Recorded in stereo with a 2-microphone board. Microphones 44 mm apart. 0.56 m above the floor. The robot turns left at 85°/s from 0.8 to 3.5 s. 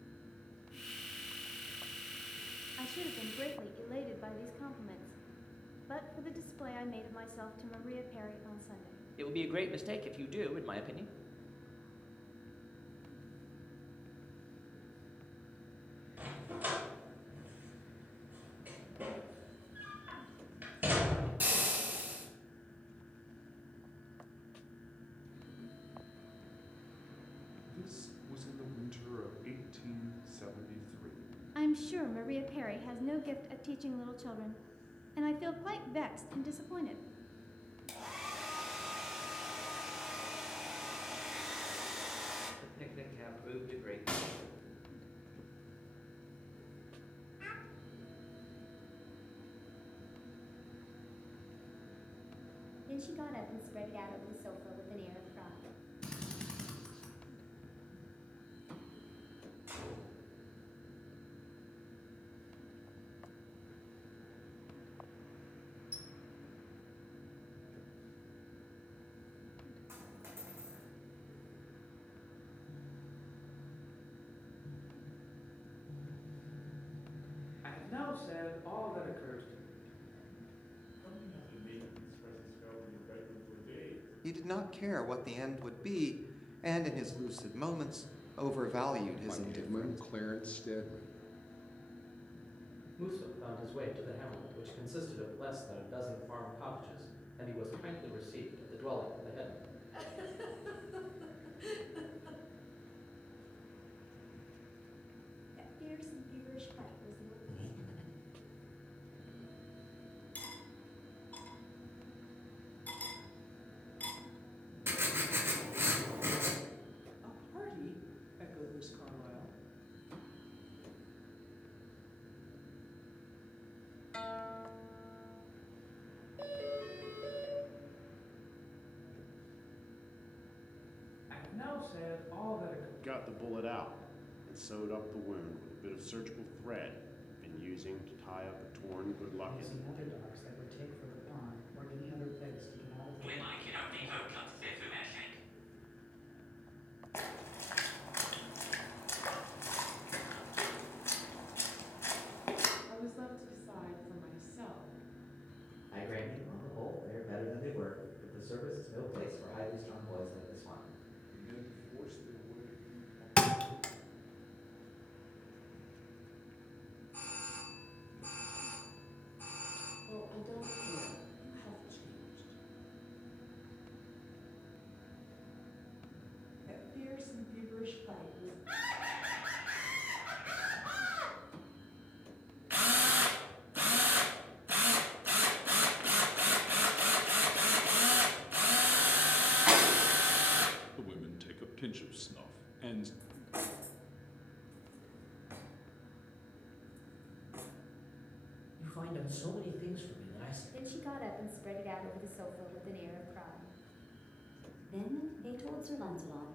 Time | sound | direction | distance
2.8 | a woman speaking | straight behind | 0.7 m
9.2 | a man speaking | 20° right (ahead or behind) | 0.6 m
16.2 | a dog barking | 40° right (ahead or behind) | 2.5 m
21.4 | frying | 45° right (ahead or behind) | 2 m
27.7 | a man speaking | 15° right (ahead or behind) | 1.0 m
31.6 | a woman speaking | 10° right (ahead or behind) | 0.6 m
37.9 | a hair dryer | 10° right (ahead or behind) | 1.3 m
42.6 | a man speaking | 30° left (ahead or behind) | 1.6 m
44.1 | a gunshot | 30° left (ahead or behind) | 1.1 m
47.4 | a child speaking | 5° left (ahead or behind) | 1.8 m
52.9 | a woman speaking | 25° right (ahead or behind) | 0.8 m
56.0 | a drill | 20° left (ahead or behind) | 1.8 m
59.7 | a gunshot | 65° right (ahead or behind) | 2 m
65.9 | a squeak | 35° right (ahead or behind) | 1.2 m
69.9 | a dropped coin | 75° right (ahead or behind) | 1.9 m
72.5 | a phone buzzing | 55° left (ahead or behind) | 1.8 m
77.6 | a man speaking | 50° left (ahead or behind) | 1.2 m
81.0 | a man speaking | 50° left (ahead or behind) | 2 m
84.2 | a man speaking | 10° right (ahead or behind) | 0.6 m
89.3 | a man speaking | 30° left (ahead or behind) | 0.7 m
93.0 | a man speaking | 10° right (ahead or behind) | 1.7 m
99.9 | a giggle | 5° left (ahead or behind) | 1.7 m
105.6 | a woman speaking | 15° right (ahead or behind) | 1.3 m
107.5 | breathing | 30° left (ahead or behind) | 1.0 m
110.3 | cutlery clinking | 35° left (ahead or behind) | 0.9 m
114.9 | writing | 65° right (ahead or behind) | 1.6 m
117.2 | a woman speaking | 20° right (ahead or behind) | 1.0 m
124.1 | a guitar | 20° left (ahead or behind) | 0.7 m
126.4 | a doorbell | 50° right (ahead or behind) | 2 m
131.3 | a man speaking | 70° left (ahead or behind) | 4 m
133.0 | a man speaking | 20° right (ahead or behind) | 0.8 m
139.4 | a man speaking | 25° left (ahead or behind) | 3.5 m
143.2 | whispering | 35° right (ahead or behind) | 2 m
147.1 | a splash | 75° left (ahead or behind) | 1.0 m
152.9 | a woman speaking | 30° right (ahead or behind) | 1.1 m
155.9 | a man speaking | 60° left (ahead or behind) | 2.0 m
161.3 | a man speaking | 5° right (ahead or behind) | 1.2 m
163.4 | a thud | 30° left (ahead or behind) | 0.6 m
167.1 | a doorbell | 55° left (ahead or behind) | 4 m
170.1 | a woman speaking | 70° left (ahead or behind) | 2.5 m
176.7 | a woman speaking | 30° right (ahead or behind) | 3 m
178.7 | laughter | 40° right (ahead or behind) | 2.5 m
182.7 | a drill | 50° right (ahead or behind) | 2.5 m
189.7 | breaking glass | 25° right (ahead or behind) | 1.4 m
191.0 | a man speaking | 10° left (ahead or behind) | 0.7 m
193.2 | cutlery clinking | 65° right (ahead or behind) | 0.6 m
198.8 | a man speaking | 40° left (ahead or behind) | 2 m
200.7 | a woman speaking | 40° right (ahead or behind) | 1.2 m
204.9 | a woman speaking | 30° right (ahead or behind) | 1.4 m